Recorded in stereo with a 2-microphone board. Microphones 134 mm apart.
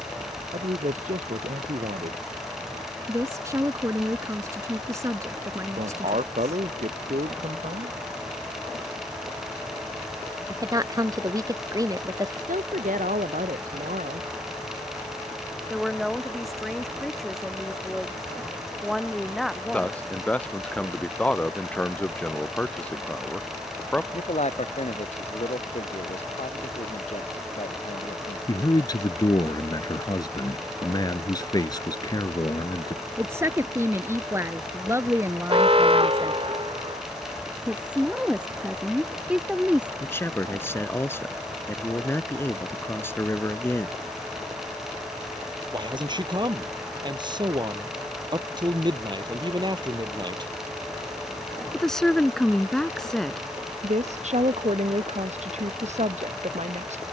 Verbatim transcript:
I believe that just was empty-rounded. This shall accordingly constitute the subject of my next address. Our fellow Diptrade comes on? I could not come to the week of agreement with us. He'll forget all about it tomorrow. There were known to be strange creatures in these woods. One knew not what. Thus, investments come to be thought of in terms of general purchasing power. Nikolai Patronovich, a little figure, was positively majestic right behind the. He hurried to the door and met her husband, a man whose face was careworn and... Its second theme in E-flat is lovely and line for its smallest cousin is the least. The shepherd had said also that he would not be able to cross the river again. Why hasn't she come? And so on, up till midnight and even after midnight. But the servant coming back said, this shall accordingly constitute the subject of my next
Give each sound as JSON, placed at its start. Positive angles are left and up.
{"t": 0.5, "sound": "a man speaking", "side_deg": -65}
{"t": 3.1, "sound": "a woman speaking", "side_deg": -25}
{"t": 5.8, "sound": "a man speaking", "side_deg": -70}
{"t": 10.5, "sound": "a woman speaking", "side_deg": -25}
{"t": 12.5, "sound": "a woman speaking", "side_deg": -85}
{"t": 15.7, "sound": "a woman speaking", "side_deg": 0}
{"t": 19.7, "sound": "a man speaking", "side_deg": 10}
{"t": 24.1, "sound": "a man speaking", "side_deg": 55}
{"t": 28.5, "sound": "a man speaking", "side_deg": 30}
{"t": 33.2, "sound": "a woman speaking", "side_deg": -20}
{"t": 35.5, "sound": "an alarm", "side_deg": -45}
{"t": 37.7, "sound": "a woman speaking", "side_deg": -10}
{"t": 40.0, "sound": "a man speaking", "side_deg": 20}
{"t": 45.7, "sound": "a man speaking", "side_deg": -35}
{"t": 51.7, "sound": "a woman speaking", "side_deg": 5}
{"t": 53.8, "sound": "a woman speaking", "side_deg": -60}